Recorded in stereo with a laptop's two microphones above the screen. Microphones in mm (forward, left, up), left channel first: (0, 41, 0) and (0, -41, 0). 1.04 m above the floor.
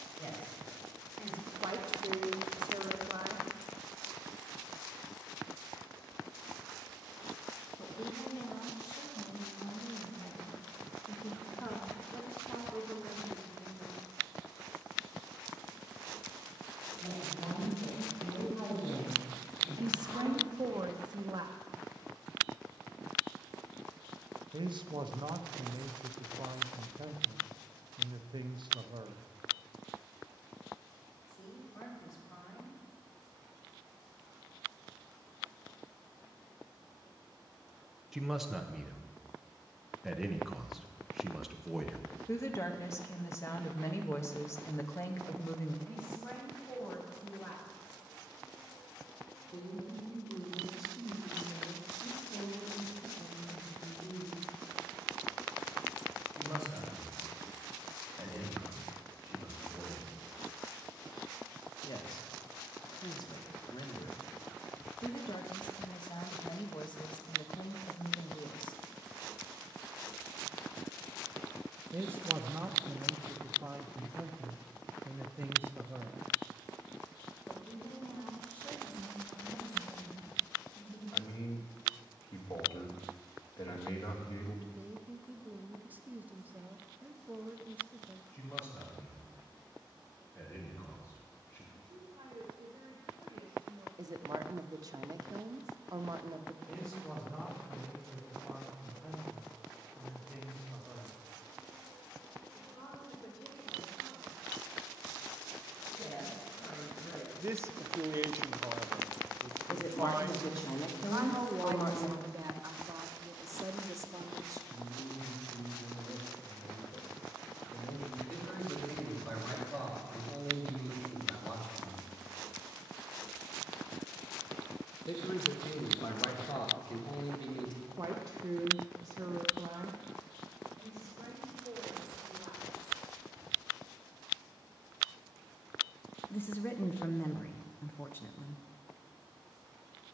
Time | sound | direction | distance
0.2 | a man speaking | 20° left (ahead or behind) | 3.5 m
1.5 | a woman speaking | 65° right (ahead or behind) | 1.3 m
7.8 | a woman speaking | 45° left (ahead or behind) | 1.7 m
11.6 | a woman speaking | 10° left (ahead or behind) | 1.7 m
17.0 | a woman speaking | 5° right (ahead or behind) | 5.5 m
19.8 | a woman speaking | 55° right (ahead or behind) | 0.8 m
24.5 | a man speaking | 65° right (ahead or behind) | 0.7 m
31.3 | a woman speaking | 45° left (ahead or behind) | 3 m
38.1 | a man speaking | 5° right (ahead or behind) | 0.6 m
42.3 | a woman speaking | 35° left (ahead or behind) | 0.8 m
45.9 | a woman speaking | 30° left (ahead or behind) | 4 m
49.5 | a woman speaking | 50° left (ahead or behind) | 2.5 m
56.3 | a man speaking | 10° right (ahead or behind) | 4 m
61.9 | a man speaking | 55° left (ahead or behind) | 1.3 m
65.0 | a woman speaking | 65° left (ahead or behind) | 1.0 m
71.9 | a man speaking | 30° right (ahead or behind) | 0.7 m
77.5 | a woman speaking | 15° left (ahead or behind) | 2.5 m
81.1 | a man speaking | 65° left (ahead or behind) | 1.7 m
84.8 | a woman speaking | 20° right (ahead or behind) | 0.6 m
88.3 | a man speaking | 30° left (ahead or behind) | 2.5 m
91.7 | a woman speaking | 75° right (ahead or behind) | 1.9 m
94.0 | a woman speaking | 45° right (ahead or behind) | 0.7 m
96.7 | a man speaking | 5° left (ahead or behind) | 2.5 m
102.5 | a woman speaking | 45° left (ahead or behind) | 3.5 m
105.9 | a woman speaking | 65° left (ahead or behind) | 3.5 m
107.4 | a man speaking | 30° right (ahead or behind) | 0.7 m
109.7 | a woman speaking | 55° left (ahead or behind) | 1.5 m
111.1 | a woman speaking | 45° right (ahead or behind) | 0.9 m
114.7 | a man speaking | 60° left (ahead or behind) | 1.8 m
118.3 | a man speaking | 15° left (ahead or behind) | 2.5 m
125.1 | a man speaking | 60° left (ahead or behind) | 1.3 m
127.9 | a woman speaking | 45° right (ahead or behind) | 0.8 m
130.8 | a woman speaking | 45° right (ahead or behind) | 3 m
136.3 | a woman speaking | 25° left (ahead or behind) | 0.5 m